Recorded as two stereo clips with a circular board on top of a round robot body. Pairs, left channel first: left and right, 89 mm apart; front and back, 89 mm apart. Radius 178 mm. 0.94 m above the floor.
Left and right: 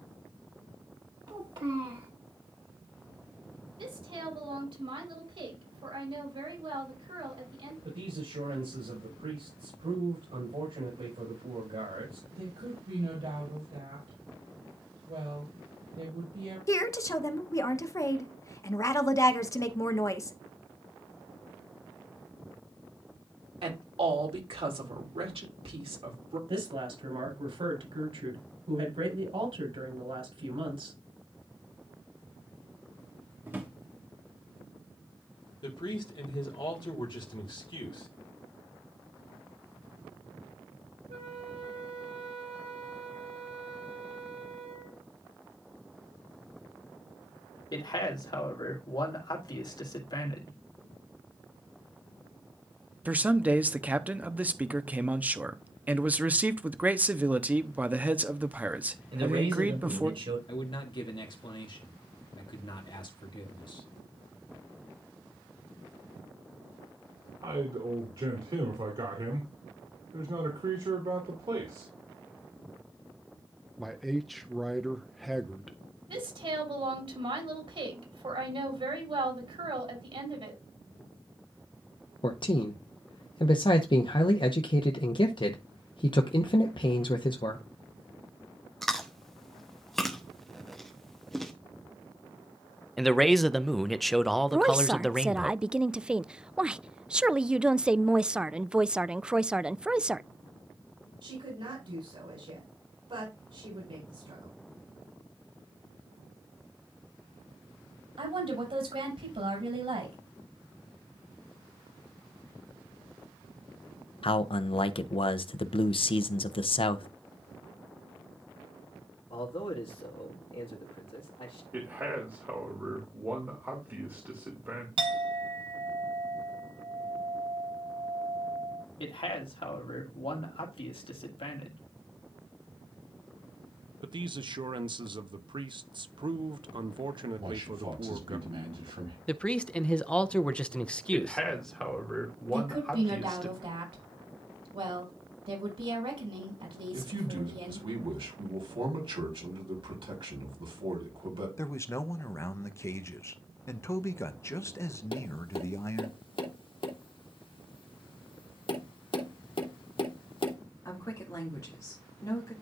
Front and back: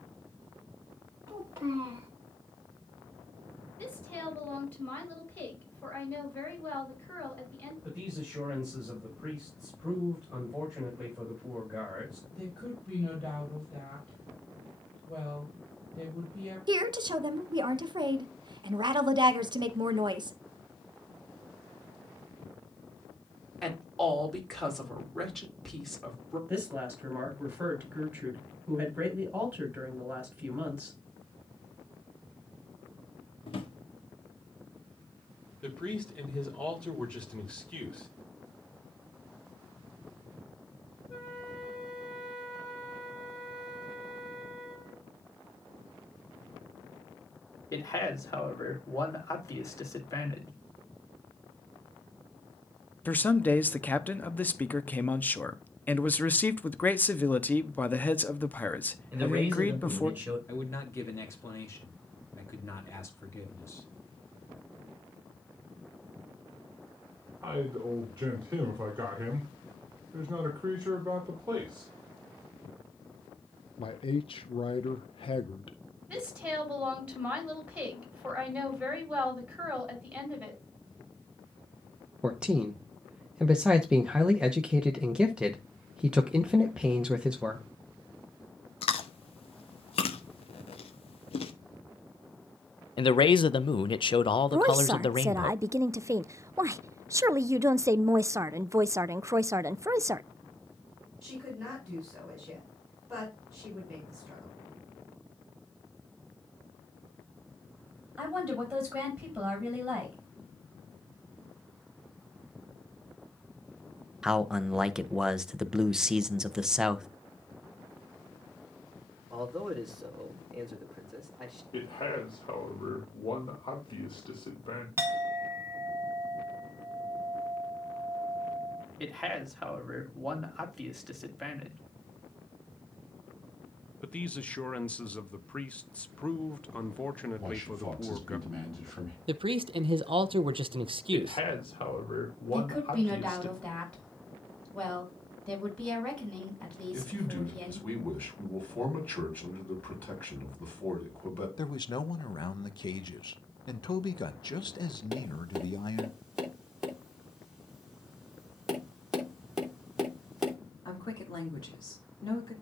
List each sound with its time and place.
1.3 s a child speaking: 120° right, 1.4 m
3.8 s a woman speaking: 70° right, 4.5 m
7.8 s a man speaking: 95° right, 5.5 m
12.3 s a woman speaking: 75° right, 4 m
16.7 s a woman speaking: 145° left, 0.9 m
23.6 s a woman speaking: 90° right, 3 m
26.5 s a woman speaking: 105° right, 3.5 m
33.5 s a drawer: 20° right, 1.4 m
35.6 s a man speaking: 75° left, 2 m
41.1 s a flute: 100° right, 1.1 m
47.7 s a man speaking: 55° left, 3 m
53.0 s a man speaking: 40° right, 0.9 m
59.1 s a man speaking: 105° right, 4.5 m
60.5 s a man speaking: 60° left, 2 m
67.4 s a man speaking: 115° right, 2 m
73.8 s a man speaking: straight ahead, 0.6 m
76.1 s a woman speaking: 100° right, 4.5 m
82.2 s a man speaking: 100° left, 1.0 m
88.8 s chewing: 5° left, 0.7 m
93.0 s a man speaking: straight ahead, 0.6 m
94.5 s a woman speaking: 160° right, 0.5 m
101.2 s a woman speaking: 95° right, 4.5 m
108.2 s a woman speaking: 100° right, 6 m
114.2 s a man speaking: 95° left, 0.7 m
119.3 s a man speaking: 95° left, 1.9 m
121.7 s a man speaking: 25° right, 2 m
125.0 s a clink: 115° right, 0.6 m
129.0 s a man speaking: 90° left, 2 m
134.0 s a man speaking: 75° right, 1.0 m
137.4 s a man speaking: 85° right, 5.5 m
139.3 s a man speaking: 170° left, 0.5 m
141.1 s a man speaking: 5° left, 2 m
142.5 s a woman speaking: 80° right, 5 m
146.9 s a man speaking: 70° right, 3.5 m
151.6 s a man speaking: 35° left, 0.8 m
155.1 s tapping: 95° left, 2.5 m
160.8 s a woman speaking: 40° left, 2.5 m